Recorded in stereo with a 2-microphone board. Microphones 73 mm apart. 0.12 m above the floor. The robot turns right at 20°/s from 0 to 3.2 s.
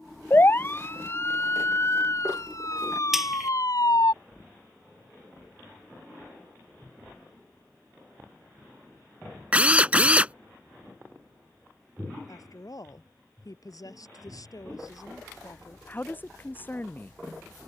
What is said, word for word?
After all, he possessed the stoicism proper. How does it concern me?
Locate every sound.
0.3 s a siren: 35° left (ahead or behind); by 4.1 s 65° left (ahead or behind)
3.1 s frying: 5° right (ahead or behind)
9.5 s a drill: 20° right (ahead or behind)
12.3 s a woman speaking: 55° left (ahead or behind)
15.9 s a man speaking: 25° left (ahead or behind)